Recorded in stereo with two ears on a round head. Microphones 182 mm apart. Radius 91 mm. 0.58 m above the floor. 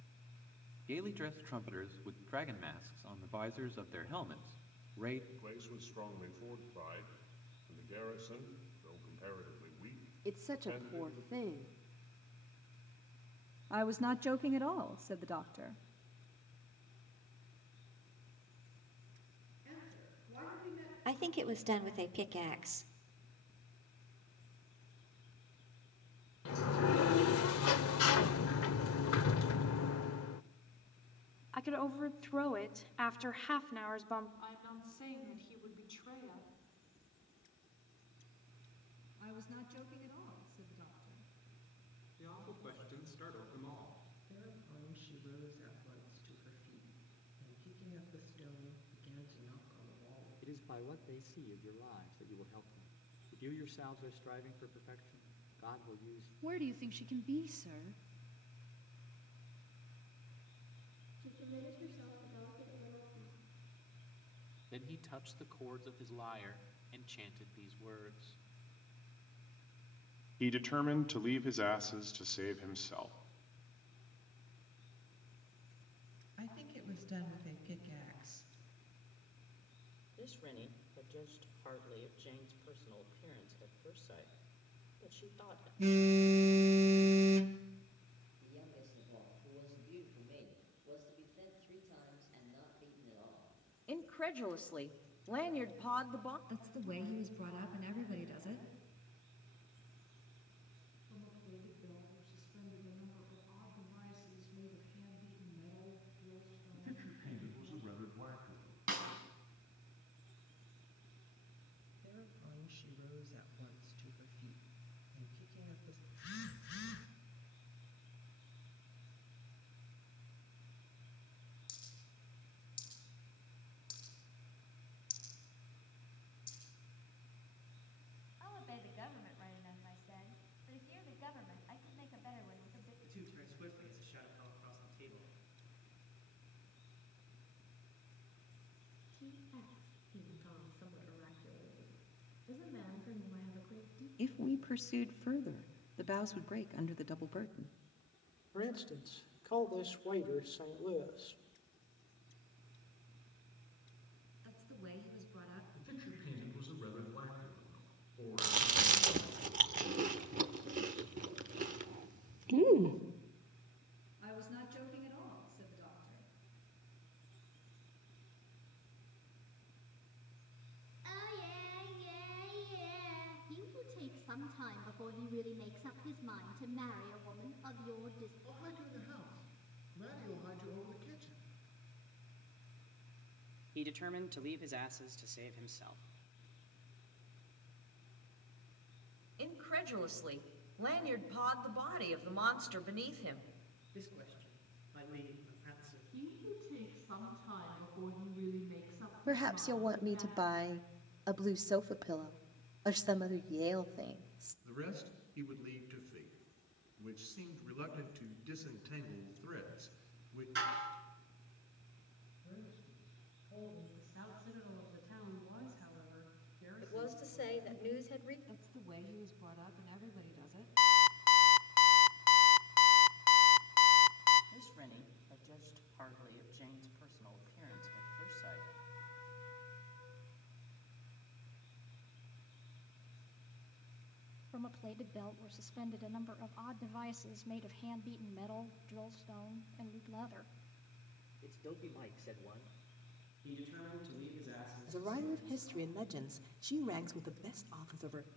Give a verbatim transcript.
Gaily dressed trumpeters with dragon masks on the visors of their helmets raid. The place was strongly fortified, and the garrison, though comparatively weak... It's such a poor thing. I was not joking at all, said the doctor. I think it was done with a pickaxe. I could overthrow it after half an hour's bump. I'm not saying that he would betray us. I was not joking at all, said the doctor. The awful question startled them all. Thereupon she rose at once to her feet, and picking up the stone, began to knock on the wall. It is by what they see of your lives that you will help them. If you yourselves are striving for perfection, God will use... Where do you think she can be, sir? She submitted herself to delicate little... Then he touched the chords of his lyre and chanted these words. He determined to leave his asses to save himself. I think it was done with a pickaxe. Miss Rennie had judged hardly of Jane's personal appearance at first sight, but she thought... The youngest of all, who was a beautiful maiden, was to be fed three times and not beaten at all. Incredulously, Lanyard pawed the box. That's the way he was brought up, and everybody does it. From a plated belt were suspended a number of odd devices made of hand-beaten metal, drill stone... The picture painted was a rather black one. Thereupon she rose at once to her feet, and picking up the... I'll obey the government right enough, I said. But if you're the government, I could make a better one with a bit... The two turned swiftly as a shadow fell across the table. T X, he went on somewhat oracularly, is a man for whom I have a great deal... If we pursued further, the bows would break under the double burden. For instance, call this waiter Saint Louis. That's the way he was brought up. The picture painted was a rather black one. Or... Mm. I was not joking at all, said the doctor. Oh yeah, yeah, yeah. He will take some time before he really makes up his mind to marry a woman of your dis... I'll hide you in the house. Maddie will hide you over the kitchen. He determined to leave his asses to save himself. Incredulously, Lanyard pawed the body of the monster beneath him. This question, lightly offensive. He will take some time before he really makes up... Perhaps you'll want me to buy a blue sofa pillow or some other Yale things. The rest he would leave to fate, which seemed reluctant to disentangle threads, which... For instance, holding the stout citadel of the town was, however, garrisoned... It was to say that news had reached... That's the way he was brought up, and everybody does it. Miss Rennie had judged hardly of Jane's personal appearance at first sight. From a plated belt were suspended a number of odd devices made of hand-beaten metal, drill stone, and looped leather. It's Dopey Mike, said one. He determined to leave his asses... As a writer of history and legends, she ranks with the best authors of her...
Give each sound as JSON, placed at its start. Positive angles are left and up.
{"t": 0.9, "sound": "a man speaking", "side_deg": -10, "distance_m": 1.2}
{"t": 5.3, "sound": "a man speaking", "side_deg": -20, "distance_m": 2.5}
{"t": 10.2, "sound": "a woman speaking", "side_deg": -15, "distance_m": 0.8}
{"t": 13.7, "sound": "a woman speaking", "side_deg": -10, "distance_m": 0.6}
{"t": 19.6, "sound": "a woman speaking", "side_deg": -40, "distance_m": 9.0}
{"t": 21.1, "sound": "a woman speaking", "side_deg": -30, "distance_m": 1.3}
{"t": 26.4, "sound": "a sliding door", "side_deg": 80, "distance_m": 0.5}
{"t": 31.5, "sound": "a woman speaking", "side_deg": 0, "distance_m": 1.1}
{"t": 34.4, "sound": "a woman speaking", "side_deg": 25, "distance_m": 6.0}
{"t": 39.2, "sound": "a woman speaking", "side_deg": -40, "distance_m": 6.0}
{"t": 42.2, "sound": "a man speaking", "side_deg": 20, "distance_m": 7.5}
{"t": 44.3, "sound": "a woman speaking", "side_deg": -10, "distance_m": 9.5}
{"t": 50.4, "sound": "a man speaking", "side_deg": 55, "distance_m": 1.1}
{"t": 56.4, "sound": "a woman speaking", "side_deg": -40, "distance_m": 0.8}
{"t": 61.2, "sound": "a woman speaking", "side_deg": -80, "distance_m": 7.5}
{"t": 64.7, "sound": "a man speaking", "side_deg": 0, "distance_m": 1.6}
{"t": 70.4, "sound": "a man speaking", "side_deg": 5, "distance_m": 1.2}
{"t": 76.4, "sound": "a woman speaking", "side_deg": -40, "distance_m": 6.5}
{"t": 80.2, "sound": "a woman speaking", "side_deg": 10, "distance_m": 2.5}
{"t": 85.8, "sound": "a phone buzzing", "side_deg": -35, "distance_m": 1.0}
{"t": 88.4, "sound": "a man speaking", "side_deg": -35, "distance_m": 10.0}
{"t": 93.9, "sound": "a woman speaking", "side_deg": 5, "distance_m": 1.2}
{"t": 96.5, "sound": "a woman speaking", "side_deg": -40, "distance_m": 6.0}
{"t": 101.1, "sound": "a woman speaking", "side_deg": -5, "distance_m": 8.5}
{"t": 106.7, "sound": "a man speaking", "side_deg": -40, "distance_m": 3.5}
{"t": 108.9, "sound": "a snare drum", "side_deg": -45, "distance_m": 5.0}
{"t": 112.0, "sound": "a woman speaking", "side_deg": -50, "distance_m": 2.5}
{"t": 116.1, "sound": "a phone buzzing", "side_deg": 60, "distance_m": 1.5}
{"t": 121.7, "sound": "a dropped coin", "side_deg": 25, "distance_m": 6.5}
{"t": 128.4, "sound": "a woman speaking", "side_deg": 15, "distance_m": 5.0}
{"t": 133.0, "sound": "a man speaking", "side_deg": -45, "distance_m": 7.5}
{"t": 139.1, "sound": "a woman speaking", "side_deg": 10, "distance_m": 7.5}
{"t": 144.2, "sound": "a woman speaking", "side_deg": 35, "distance_m": 0.8}
{"t": 148.5, "sound": "a man speaking", "side_deg": 25, "distance_m": 1.8}
{"t": 154.4, "sound": "a woman speaking", "side_deg": -75, "distance_m": 6.0}
{"t": 155.8, "sound": "a man speaking", "side_deg": 25, "distance_m": 7.5}
{"t": 158.4, "sound": "chewing", "side_deg": -40, "distance_m": 1.0}
{"t": 164.2, "sound": "a woman speaking", "side_deg": -40, "distance_m": 7.5}
{"t": 171.0, "sound": "singing", "side_deg": -90, "distance_m": 3.5}
{"t": 173.5, "sound": "a woman speaking", "side_deg": -25, "distance_m": 5.0}
{"t": 178.4, "sound": "a man speaking", "side_deg": -5, "distance_m": 9.0}
{"t": 183.8, "sound": "a man speaking", "side_deg": -45, "distance_m": 1.1}
{"t": 189.4, "sound": "a woman speaking", "side_deg": -75, "distance_m": 2.0}
{"t": 193.9, "sound": "a man speaking", "side_deg": -50, "distance_m": 7.5}
{"t": 196.1, "sound": "a woman speaking", "side_deg": -60, "distance_m": 4.5}
{"t": 199.3, "sound": "a woman speaking", "side_deg": -20, "distance_m": 1.0}
{"t": 204.6, "sound": "a man speaking", "side_deg": -80, "distance_m": 6.0}
{"t": 210.6, "sound": "dishes clattering", "side_deg": -55, "distance_m": 5.0}
{"t": 212.4, "sound": "a man speaking", "side_deg": 25, "distance_m": 9.0}
{"t": 214.0, "sound": "a woman speaking", "side_deg": -70, "distance_m": 4.0}
{"t": 216.8, "sound": "a woman speaking", "side_deg": 50, "distance_m": 2.0}
{"t": 218.5, "sound": "a woman speaking", "side_deg": -25, "distance_m": 4.5}
{"t": 220.8, "sound": "an alarm clock", "side_deg": 90, "distance_m": 0.7}
{"t": 224.5, "sound": "a woman speaking", "side_deg": -15, "distance_m": 4.0}
{"t": 227.7, "sound": "a trumpet", "side_deg": 25, "distance_m": 5.0}
{"t": 234.5, "sound": "a woman speaking", "side_deg": 0, "distance_m": 0.9}
{"t": 241.4, "sound": "a man speaking", "side_deg": 20, "distance_m": 1.7}
{"t": 243.4, "sound": "a man speaking", "side_deg": -25, "distance_m": 8.5}
{"t": 244.9, "sound": "a woman speaking", "side_deg": -20, "distance_m": 1.5}